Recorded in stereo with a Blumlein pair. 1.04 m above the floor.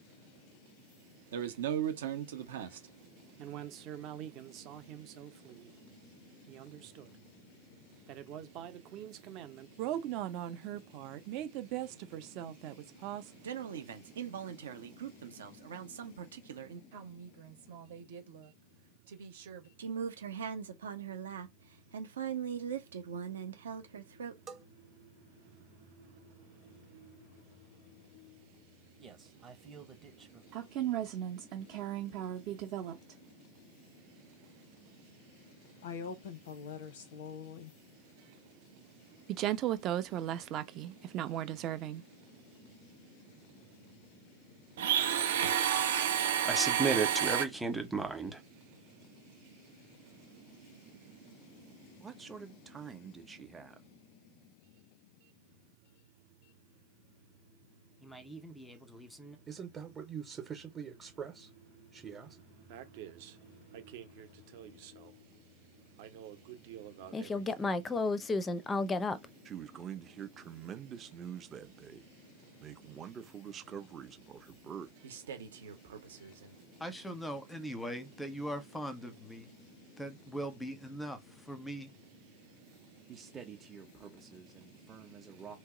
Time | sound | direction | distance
1.3 | a man speaking | 60° right | 0.8 m
3.4 | a man speaking | 40° right | 0.8 m
9.8 | a woman speaking | 40° right | 0.7 m
13.4 | a man speaking | 65° right | 0.8 m
16.9 | a woman speaking | 55° right | 1.1 m
19.8 | a woman speaking | 65° right | 0.8 m
24.5 | a bell | 20° right | 0.9 m
29.0 | a man speaking | 20° right | 1.0 m
30.5 | a woman speaking | 40° right | 0.8 m
35.8 | a woman speaking | 55° left | 0.5 m
39.3 | a woman speaking | 35° right | 0.5 m
44.8 | a blender | 60° right | 0.6 m
46.5 | a man speaking | straight ahead | 0.8 m
52.0 | a man speaking | 15° right | 0.7 m
58.0 | a man speaking | 5° left | 0.9 m
59.5 | a man speaking | 15° right | 1.0 m
62.7 | a man speaking | 50° right | 0.9 m
67.1 | a woman speaking | 20° left | 0.5 m
69.5 | a man speaking | 25° right | 0.6 m
75.0 | a man speaking | 65° right | 1.0 m
76.8 | a man speaking | 10° left | 0.8 m
83.1 | a man speaking | 20° right | 0.7 m